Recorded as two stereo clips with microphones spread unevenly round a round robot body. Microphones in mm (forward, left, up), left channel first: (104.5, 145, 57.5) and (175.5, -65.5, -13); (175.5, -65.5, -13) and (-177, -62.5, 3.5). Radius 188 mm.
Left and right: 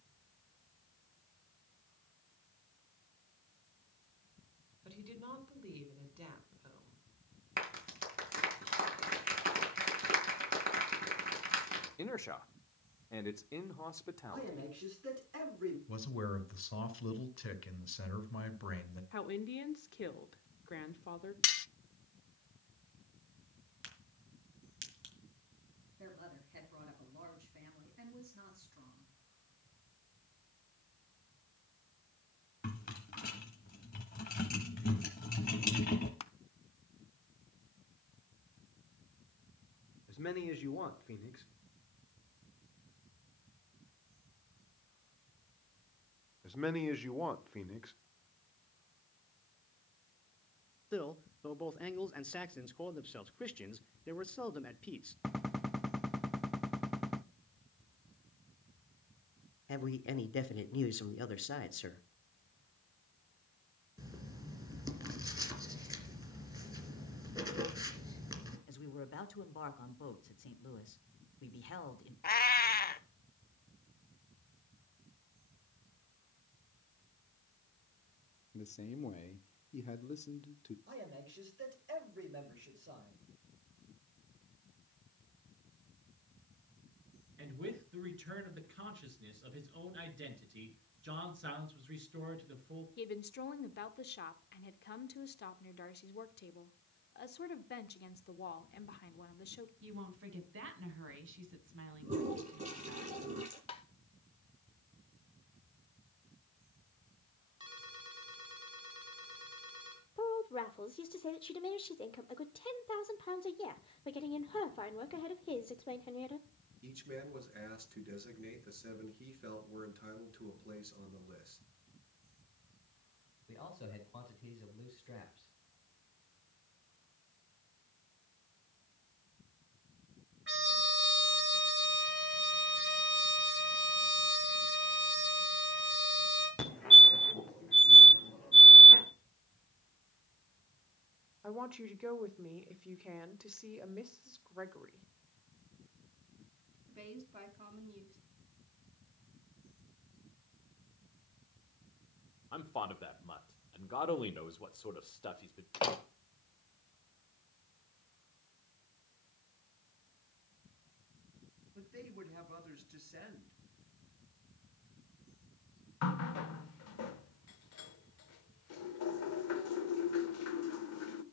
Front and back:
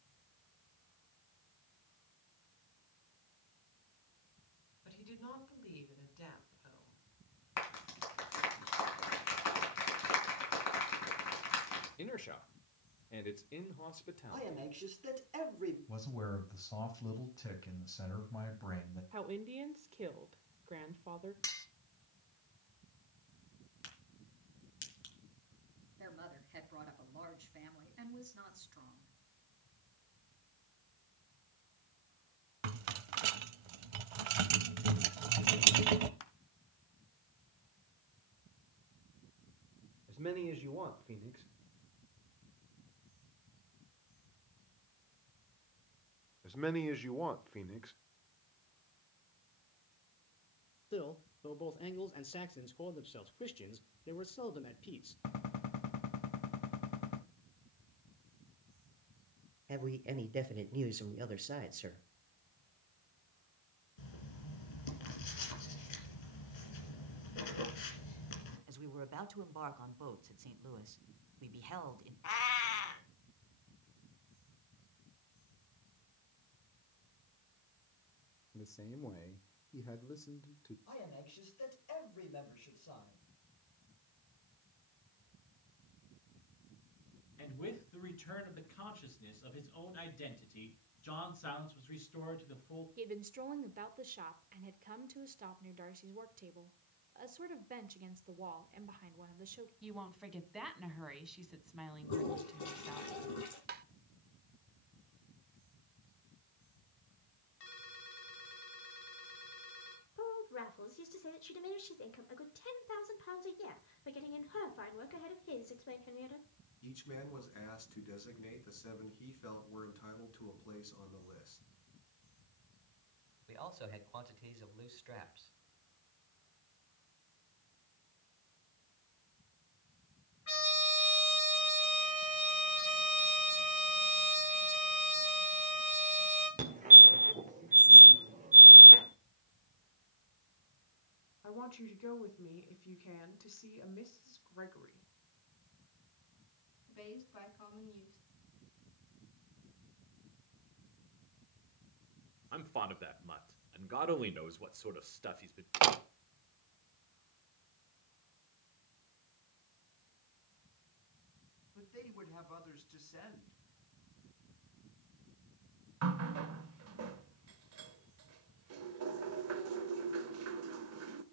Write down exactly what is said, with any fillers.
But he did not believe in a damp film. Inertia and its inhospitality. I am anxious that every was aware of the soft little tick in the center of my brain that how Indians killed grandfather Their mother had brought up a large family and was not strong. As many as you want, Phoenix. As many as you want, Phoenix. Still, though both Angles and Saxons called themselves Christians, they were seldom at peace. Have we any definite news from the other side, sir? As we were about to embark on boats at Saint Louis, we beheld in... In the same way, he had listened to... I am anxious that every member should sign. And with the return of the consciousness of his own identity, John Silence was restored to the full... He had been strolling about the shop and had come to a stop near Darcy's work table, a sort of bench against the wall and behind one of the show... You won't forget that in a hurry, she said, smiling to herself. Raffles used to say that she diminished his income a good ten thousand pounds a year by getting in her fine work ahead of his, explained Henrietta. Each man was asked to designate the seven he felt were entitled to a place on the list. We also had quantities of loose straps. I want you to go with me, if you can, to see a Missus Gregory. Based by common use. I'm fond of that mutt, and God only knows what sort of stuff he's been... But they would have others to send.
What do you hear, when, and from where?
4.8 s a woman speaking: 10° right, 5 m
7.6 s a clap: 30° right, 4.5 m
12.0 s a man speaking: 5° left, 1.0 m
14.3 s a man speaking: 110° right, 3 m
15.9 s a man speaking: 80° left, 2.5 m
19.1 s a woman speaking: 120° left, 0.8 m
21.4 s cutlery clinking: 75° left, 0.6 m
23.8 s a crack: 50° right, 4.5 m
26.0 s a woman speaking: 120° right, 3 m
32.6 s a rattle: straight behind, 0.9 m
36.2 s crushing: 45° left, 0.9 m
40.1 s a man speaking: 120° left, 1.5 m
46.4 s a man speaking: 80° right, 0.8 m
50.9 s a man speaking: 25° right, 0.8 m
55.2 s a gunshot: 25° left, 0.6 m
59.7 s a man speaking: 125° left, 1.0 m
64.0 s writing: straight ahead, 4 m
68.7 s a man speaking: 150° left, 1.0 m
72.2 s a cat meowing: 55° left, 1.0 m
78.5 s a man speaking: 55° left, 0.9 m
80.9 s a man speaking: 45° right, 9.5 m
87.4 s a man speaking: 45° right, 6 m
93.0 s a woman speaking: 135° left, 1.0 m
99.8 s a woman speaking: 90° right, 2.5 m
102.0 s a toilet flushing: 15° right, 7.5 m
103.7 s tapping: straight behind, 0.5 m
107.6 s a ringtone: 5° right, 4.5 m
110.2 s a woman speaking: 30° left, 1.3 m
116.8 s a man speaking: 30° right, 4.5 m
123.5 s a man speaking: 170° right, 3 m
130.5 s a trumpet: 45° right, 5.5 m
136.6 s a fire alarm: 130° right, 2.0 m
141.4 s a woman speaking: 5° right, 1.6 m
146.9 s a woman speaking: 15° right, 4.5 m
152.5 s a man speaking: 170° right, 0.9 m
155.7 s a door slam: 170° right, 0.6 m
161.8 s a man speaking: 40° right, 4 m
166.0 s a running tap: 130° left, 0.7 m